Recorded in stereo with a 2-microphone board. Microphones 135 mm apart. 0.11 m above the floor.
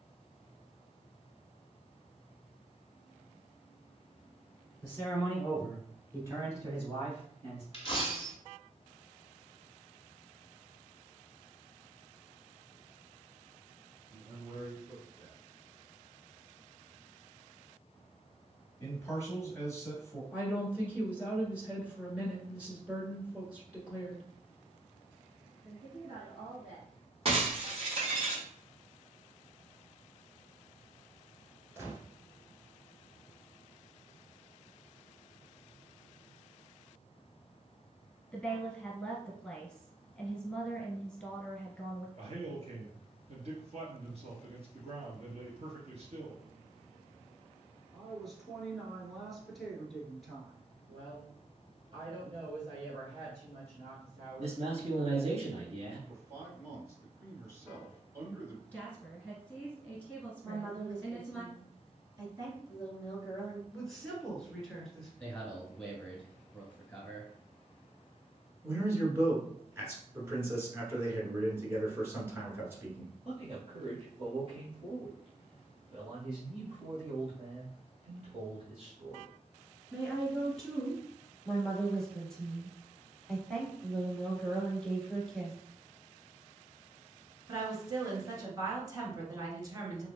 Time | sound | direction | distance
4.8 | a man speaking | 20° left (ahead or behind) | 1.8 m
7.7 | a dropped coin | 45° left (ahead or behind) | 0.8 m
14.1 | a man speaking | 25° right (ahead or behind) | 1.7 m
18.8 | a man speaking | 20° left (ahead or behind) | 1.5 m
20.3 | a woman speaking | 10° right (ahead or behind) | 1.5 m
25.5 | a woman speaking | 35° right (ahead or behind) | 1.8 m
27.2 | breaking glass | 45° right (ahead or behind) | 1.5 m
31.8 | a gunshot | 15° right (ahead or behind) | 1.1 m
38.3 | a woman speaking | 5° left (ahead or behind) | 1.2 m
42.2 | a man speaking | 50° right (ahead or behind) | 1.9 m
47.9 | a woman speaking | centre (ahead or behind) | 1.4 m
50.9 | a woman speaking | 30° right (ahead or behind) | 1.4 m
54.4 | a man speaking | 50° right (ahead or behind) | 1.8 m
56.1 | a man speaking | 20° right (ahead or behind) | 1.1 m
58.7 | a woman speaking | 10° left (ahead or behind) | 1.2 m
60.4 | a woman speaking | 25° right (ahead or behind) | 1.8 m
63.7 | a woman speaking | centre (ahead or behind) | 1.5 m
65.2 | a man speaking | 10° left (ahead or behind) | 1.1 m
68.6 | a man speaking | 20° right (ahead or behind) | 1.1 m
73.2 | a man speaking | 40° right (ahead or behind) | 1.8 m
79.9 | a woman speaking | centre (ahead or behind) | 1.2 m
81.5 | a woman speaking | centre (ahead or behind) | 1.5 m
87.5 | a woman speaking | 25° right (ahead or behind) | 1.1 m